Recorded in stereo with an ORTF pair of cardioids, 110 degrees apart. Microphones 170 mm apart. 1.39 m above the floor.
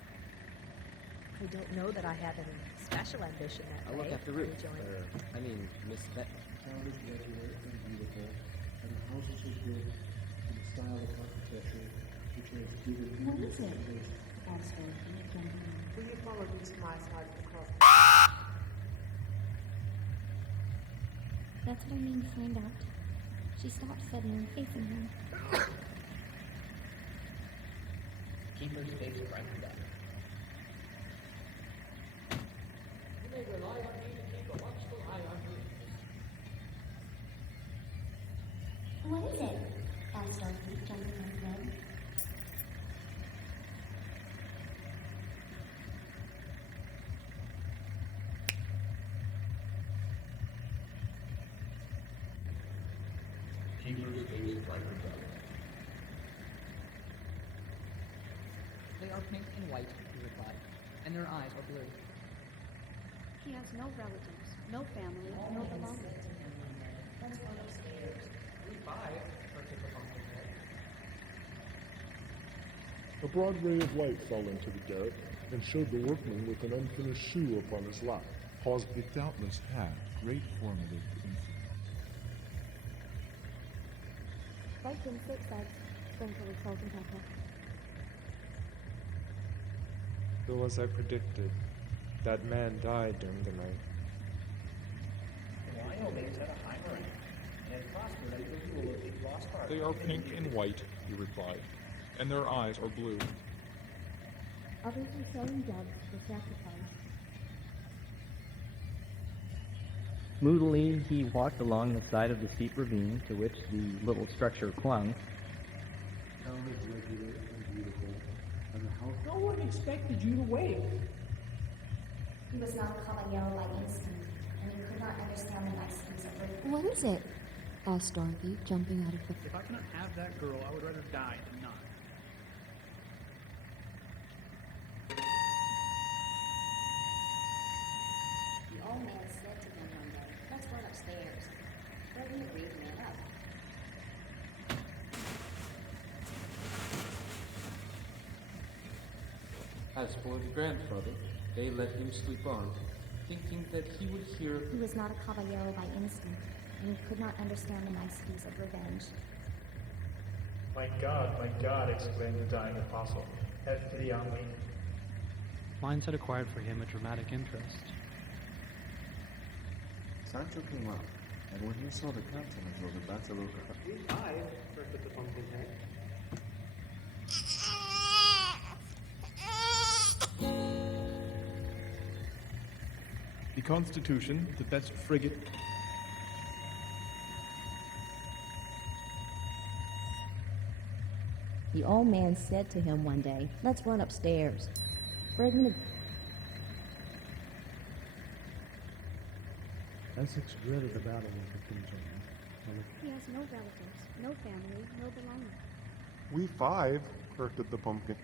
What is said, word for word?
I don't know that I have any special ambition that I'll way. I'll look after Ruth. Or, I mean, Miss Vet. Founded regular and beautiful, and the houses was built in the style of architecture, which has given what is it? I'm sorry. Will you follow me to my side of the cross? That's what I mean, signed out. She stopped suddenly, facing him. Keep her face brightened up. You may rely on me to keep a watchful eye on you. What is it? asked Sophie, jumping on the bed. Keep her face brightened up. They are pink and white, he replied, and their eyes are blue. He has no relatives, no family, no belongings. Let's go upstairs. We five partook among the dead. A broad ray of light fell into the garret and showed the workman with an unfinished shoe upon his lap. Paused. It doubtless had great formative influence. Right in six eggs, sprinkled with salt and pepper. So as I predicted, that man died during the night. Why they set a high rank and prospered as the rule of the lost heart. They are pink and white, he replied, and their eyes are blue. Others were selling doves for sacrifice. Moodily, he walked along the side of the steep ravine to which the little structure clung. The town is regular and beautiful, and the house... No one expected you to wait. He was not Caballero by instinct, and he could not understand the niceties of her. What is it? asked Dorothy, jumping out of the... If I cannot have that girl, I would rather die than not. The old man said to him one day, let's run upstairs. But he agreed man up. As for the grandfather, they let him sleep on, thinking that he would hear... He was not a caballero by instinct, and he could not understand the niceties of revenge. My God, my God, exclaimed the dying apostle, have pity on me. Lines had acquired for him a dramatic interest. Sancho came up, and when he saw the captain and was about to look up... We five, first at the pumpkin head. The Constitution, the best frigate... The old man said to him one day, let's run upstairs. Ferdinand... Essex dreaded the battle with the King James. He has no relatives, no family, no belongings. We five, corrected the pumpkin.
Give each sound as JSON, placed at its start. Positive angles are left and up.
{"t": 1.3, "sound": "a woman speaking", "azimuth_deg": 70, "distance_m": 1.0}
{"t": 3.9, "sound": "a man speaking", "azimuth_deg": 25, "distance_m": 0.5}
{"t": 6.6, "sound": "a man speaking", "azimuth_deg": -45, "distance_m": 3.0}
{"t": 13.2, "sound": "a woman speaking", "azimuth_deg": 70, "distance_m": 2.0}
{"t": 16.0, "sound": "a woman speaking", "azimuth_deg": -20, "distance_m": 4.5}
{"t": 17.8, "sound": "an alarm", "azimuth_deg": 45, "distance_m": 0.6}
{"t": 21.7, "sound": "a woman speaking", "azimuth_deg": -30, "distance_m": 1.7}
{"t": 25.3, "sound": "a sneeze", "azimuth_deg": -65, "distance_m": 1.3}
{"t": 28.4, "sound": "a man speaking", "azimuth_deg": 35, "distance_m": 5.5}
{"t": 33.2, "sound": "a man speaking", "azimuth_deg": -30, "distance_m": 6.0}
{"t": 39.0, "sound": "a woman speaking", "azimuth_deg": 5, "distance_m": 7.5}
{"t": 42.2, "sound": "keys jangling", "azimuth_deg": 45, "distance_m": 1.1}
{"t": 48.5, "sound": "a finger snap", "azimuth_deg": -50, "distance_m": 0.7}
{"t": 53.7, "sound": "a man speaking", "azimuth_deg": 35, "distance_m": 8.5}
{"t": 59.0, "sound": "a man speaking", "azimuth_deg": 60, "distance_m": 1.3}
{"t": 63.5, "sound": "a woman speaking", "azimuth_deg": 5, "distance_m": 3.0}
{"t": 65.2, "sound": "a woman speaking", "azimuth_deg": -70, "distance_m": 9.5}
{"t": 68.6, "sound": "a man speaking", "azimuth_deg": 0, "distance_m": 8.0}
{"t": 73.2, "sound": "a man speaking", "azimuth_deg": -25, "distance_m": 1.3}
{"t": 79.0, "sound": "a man speaking", "azimuth_deg": -40, "distance_m": 1.0}
{"t": 84.8, "sound": "a woman speaking", "azimuth_deg": -25, "distance_m": 0.8}
{"t": 90.5, "sound": "a man speaking", "azimuth_deg": -45, "distance_m": 1.0}
{"t": 95.7, "sound": "a man speaking", "azimuth_deg": 55, "distance_m": 3.5}
{"t": 99.7, "sound": "a man speaking", "azimuth_deg": 40, "distance_m": 0.7}
{"t": 104.8, "sound": "a woman speaking", "azimuth_deg": 10, "distance_m": 2.0}
{"t": 110.4, "sound": "a man speaking", "azimuth_deg": 5, "distance_m": 0.6}
{"t": 116.4, "sound": "a man speaking", "azimuth_deg": -10, "distance_m": 4.0}
{"t": 119.2, "sound": "a man speaking", "azimuth_deg": 40, "distance_m": 2.5}
{"t": 122.5, "sound": "a woman speaking", "azimuth_deg": -65, "distance_m": 7.5}
{"t": 126.6, "sound": "a woman speaking", "azimuth_deg": -25, "distance_m": 1.0}
{"t": 129.4, "sound": "a man speaking", "azimuth_deg": -55, "distance_m": 1.6}
{"t": 135.1, "sound": "a violin", "azimuth_deg": 70, "distance_m": 1.7}
{"t": 138.7, "sound": "a woman speaking", "azimuth_deg": -65, "distance_m": 3.5}
{"t": 145.1, "sound": "tearing paper", "azimuth_deg": 0, "distance_m": 2.0}
{"t": 150.0, "sound": "a man speaking", "azimuth_deg": -25, "distance_m": 3.0}
{"t": 154.7, "sound": "a woman speaking", "azimuth_deg": -70, "distance_m": 1.5}
{"t": 160.7, "sound": "a man speaking", "azimuth_deg": 25, "distance_m": 7.0}
{"t": 165.8, "sound": "a man speaking", "azimuth_deg": -5, "distance_m": 0.7}
{"t": 170.3, "sound": "a man speaking", "azimuth_deg": 20, "distance_m": 3.0}
{"t": 173.8, "sound": "a man speaking", "azimuth_deg": 50, "distance_m": 3.5}
{"t": 177.3, "sound": "a baby crying", "azimuth_deg": -5, "distance_m": 0.9}
{"t": 180.4, "sound": "a guitar", "azimuth_deg": 30, "distance_m": 2.5}
{"t": 183.6, "sound": "a man speaking", "azimuth_deg": 70, "distance_m": 1.0}
{"t": 185.4, "sound": "a violin", "azimuth_deg": 40, "distance_m": 2.5}
{"t": 191.7, "sound": "a woman speaking", "azimuth_deg": -60, "distance_m": 0.6}
{"t": 194.8, "sound": "a chime", "azimuth_deg": -45, "distance_m": 2.5}
{"t": 200.2, "sound": "a man speaking", "azimuth_deg": -60, "distance_m": 0.9}
{"t": 203.0, "sound": "a woman speaking", "azimuth_deg": -50, "distance_m": 0.8}
{"t": 206.3, "sound": "a man speaking", "azimuth_deg": -20, "distance_m": 0.9}